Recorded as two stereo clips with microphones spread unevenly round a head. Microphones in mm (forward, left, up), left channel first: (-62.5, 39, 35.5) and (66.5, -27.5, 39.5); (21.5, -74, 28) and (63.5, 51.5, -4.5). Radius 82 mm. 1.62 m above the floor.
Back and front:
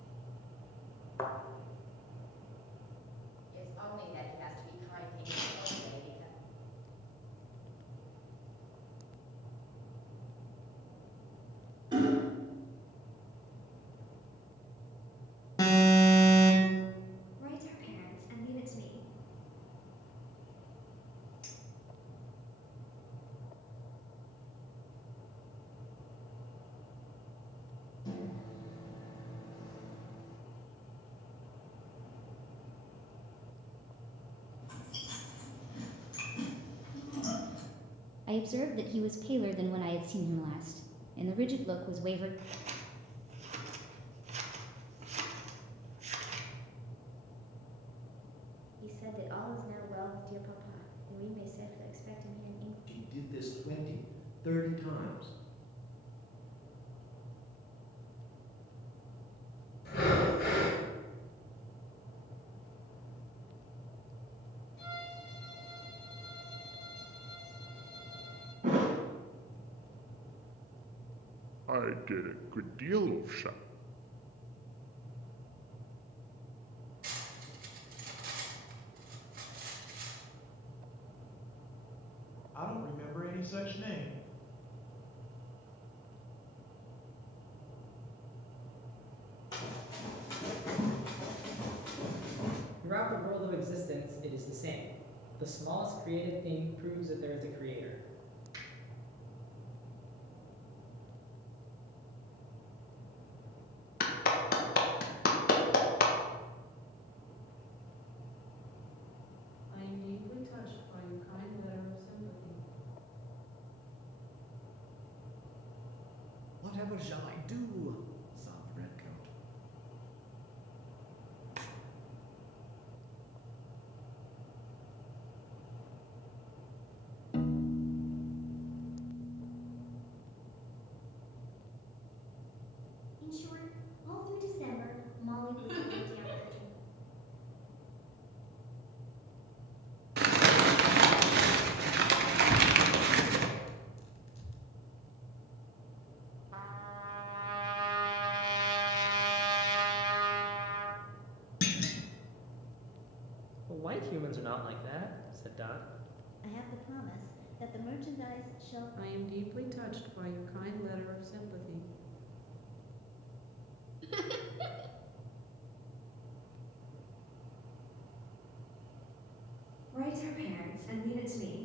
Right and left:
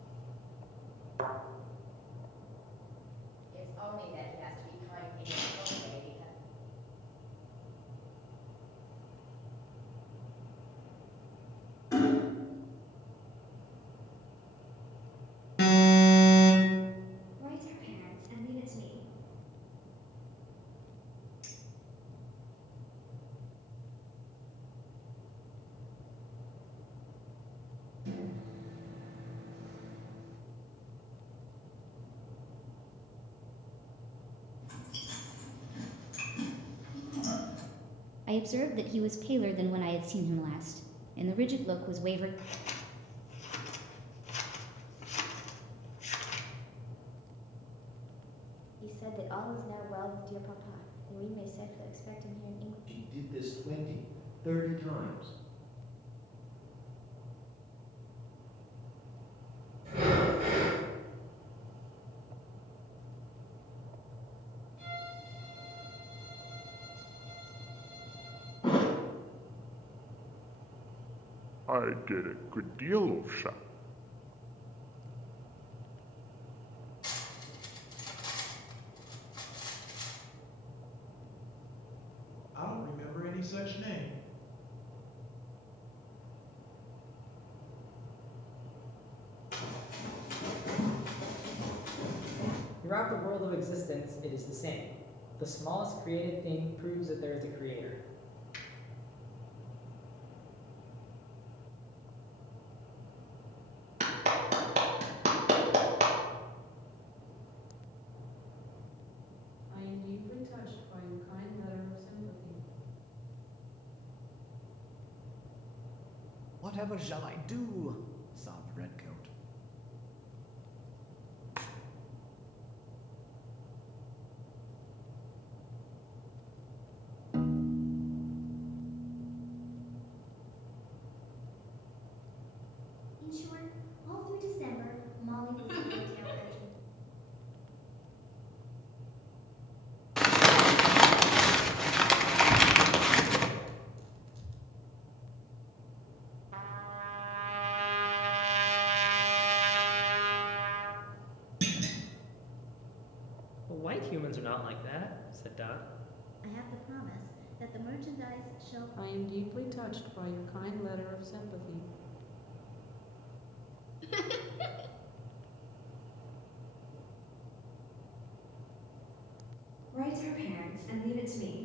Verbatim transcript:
It's only that he has to be kind in his own way because write to her parents and leave it to me. I observed that he was paler than when I had seen him last, and the rigid look was wavered. He said that all is now well with dear Papa, and we may safely expect him here in England. He did this twenty, thirty times. I did a good deal of shopping. I don't remember any such name. Throughout the world of existence, it is the same. The smallest created thing proves that there is a creator. Whatever shall I do? Sobbed Redcoat. In short, all through December, Molly was a retail urchin. White humans are not like that, said Dot. I have the promise that the merchandise shall... I am deeply touched by your kind letter of sympathy. Write to her parents and leave it to me.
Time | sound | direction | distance
1.2 | a thud | 85° left | 1.5 m
3.5 | a woman speaking | 165° left | 6 m
5.2 | scissors | 145° right | 3.5 m
11.9 | hammering | 75° right | 1.5 m
15.6 | an alarm | 140° right | 1.8 m
17.4 | a woman speaking | 135° left | 3 m
21.4 | a clink | 125° right | 6 m
28.1 | a microwave | 90° left | 1.6 m
34.6 | chewing | 145° right | 4 m
38.3 | a woman speaking | 30° left | 0.6 m
42.4 | scissors | 75° right | 1.0 m
48.8 | a woman speaking | 55° right | 2.5 m
52.9 | a man speaking | 155° left | 1.8 m
59.9 | breathing | 135° left | 5 m
64.8 | a violin | 160° left | 4 m
68.6 | a thud | 65° right | 3 m
71.7 | a man speaking | 5° right | 0.5 m
77.0 | cutlery clinking | 60° right | 1.8 m
82.5 | a man speaking | 130° right | 1.8 m
89.5 | running footsteps | 140° right | 5 m
92.8 | a man speaking | 40° right | 1.4 m
98.5 | a finger snap | 95° right | 3 m
104.0 | a clap | 125° left | 1.7 m
109.7 | a woman speaking | 145° right | 5.5 m
116.6 | a man speaking | 15° right | 0.8 m
121.6 | a drawer | 15° right | 0.8 m
127.3 | a piano | 145° left | 0.5 m
133.2 | a woman speaking | 150° right | 3.5 m
135.6 | laughter | 80° right | 3.5 m
140.2 | crumpling | 20° right | 1.1 m
142.5 | tearing paper | 125° left | 1.2 m
146.5 | a trumpet | 30° left | 0.9 m
151.6 | a clunk | 130° left | 0.9 m
153.7 | a man speaking | 90° right | 1.0 m
156.4 | a woman speaking | 105° left | 0.7 m
159.0 | a woman speaking | 55° right | 1.3 m
164.0 | laughter | 85° right | 1.1 m
169.9 | a woman speaking | 110° right | 4 m